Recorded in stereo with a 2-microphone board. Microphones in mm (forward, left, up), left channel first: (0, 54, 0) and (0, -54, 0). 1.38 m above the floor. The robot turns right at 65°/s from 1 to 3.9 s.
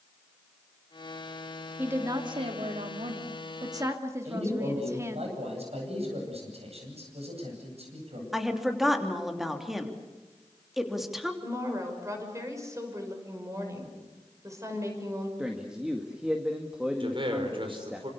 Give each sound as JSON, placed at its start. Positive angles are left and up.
{"t": 1.8, "sound": "a woman speaking", "azimuth_deg": -165, "distance_m": 2.5}
{"t": 4.2, "sound": "a man speaking", "side_deg": -70, "distance_m": 9.5}
{"t": 8.3, "sound": "a woman speaking", "side_deg": 0, "distance_m": 3.0}
{"t": 11.4, "sound": "a woman speaking", "side_deg": -30, "distance_m": 6.0}
{"t": 15.4, "sound": "a man speaking", "side_deg": -5, "distance_m": 1.9}
{"t": 17.0, "sound": "a man speaking", "side_deg": -50, "distance_m": 5.0}